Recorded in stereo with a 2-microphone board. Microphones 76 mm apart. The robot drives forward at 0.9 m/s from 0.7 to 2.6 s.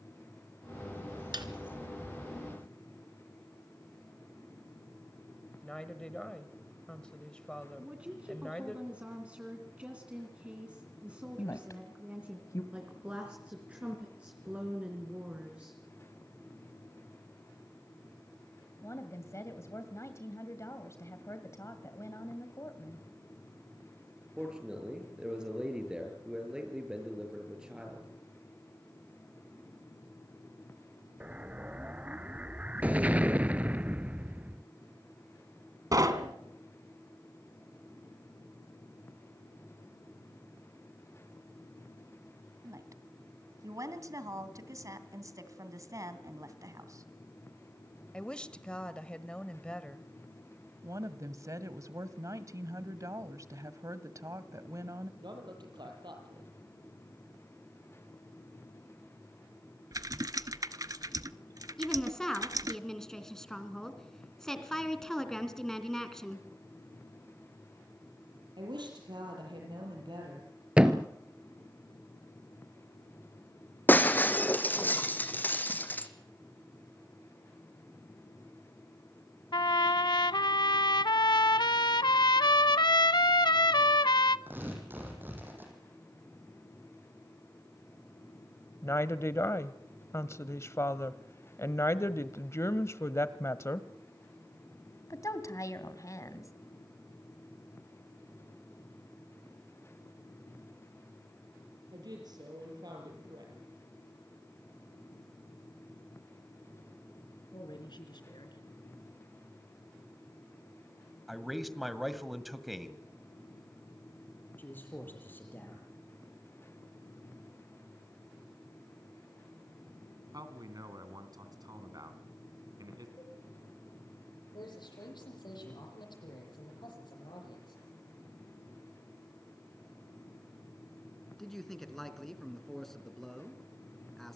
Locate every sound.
1.3 s a snare drum: 70° right (ahead or behind), 2 m; by 1.5 s 75° right (ahead or behind), 2 m
5.6 s a woman speaking: 10° left (ahead or behind), 1.5 m
7.8 s a woman speaking: 15° right (ahead or behind), 2.5 m
11.4 s a woman speaking: 45° left (ahead or behind), 1.5 m
12.7 s a woman speaking: 15° right (ahead or behind), 3.5 m
18.8 s a woman speaking: 40° left (ahead or behind), 1.9 m
24.4 s a man speaking: 10° right (ahead or behind), 6.5 m
31.2 s an explosion: 20° right (ahead or behind), 0.6 m
35.9 s knocking: 50° right (ahead or behind), 1.7 m
42.6 s a woman speaking: 45° right (ahead or behind), 2.5 m
48.1 s a woman speaking: 15° left (ahead or behind), 1.3 m
50.8 s a woman speaking: 45° right (ahead or behind), 1.5 m
55.2 s a man speaking: 75° right (ahead or behind), 6.5 m
59.9 s typing on a keyboard: 55° right (ahead or behind), 0.6 m
61.8 s a woman speaking: 5° left (ahead or behind), 3 m
68.6 s a woman speaking: 75° right (ahead or behind), 7.5 m
70.8 s a thud: 15° right (ahead or behind), 1.3 m
73.9 s breaking glass: 25° left (ahead or behind), 1.4 m
79.5 s a trumpet: 75° left (ahead or behind), 0.5 m
84.5 s tearing paper: 25° right (ahead or behind), 6.5 m
88.8 s a woman speaking: 40° left (ahead or behind), 1.2 m
95.1 s a woman speaking: 45° left (ahead or behind), 2.5 m
101.9 s a woman speaking: 60° right (ahead or behind), 5.5 m
107.5 s a man speaking: 70° left (ahead or behind), 4 m
111.3 s a man speaking: centre (ahead or behind), 1.8 m
114.6 s a man speaking: 25° left (ahead or behind), 6.5 m
120.3 s a man speaking: 55° right (ahead or behind), 3 m
123.2 s a cowbell: 45° left (ahead or behind), 7 m
124.5 s a man speaking: 70° left (ahead or behind), 9.5 m
131.4 s a man speaking: 5° left (ahead or behind), 3 m